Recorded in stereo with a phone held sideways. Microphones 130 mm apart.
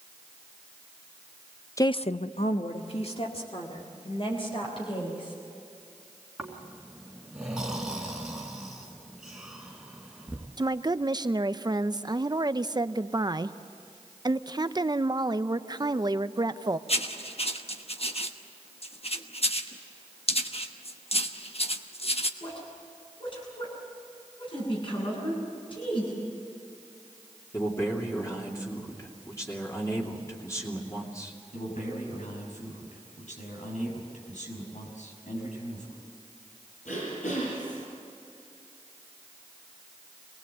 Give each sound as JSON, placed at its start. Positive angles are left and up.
{"t": 1.8, "sound": "a woman speaking", "side_deg": 25, "distance_m": 0.5}
{"t": 6.4, "sound": "snoring", "side_deg": -5, "distance_m": 2.5}
{"t": 10.6, "sound": "a woman speaking", "side_deg": -35, "distance_m": 0.6}
{"t": 16.9, "sound": "writing", "side_deg": 55, "distance_m": 1.1}
{"t": 22.4, "sound": "a woman speaking", "side_deg": 45, "distance_m": 9.5}
{"t": 27.5, "sound": "a man speaking", "side_deg": 25, "distance_m": 3.0}
{"t": 31.5, "sound": "a man speaking", "side_deg": 85, "distance_m": 6.0}
{"t": 36.9, "sound": "throat clearing", "side_deg": 80, "distance_m": 7.5}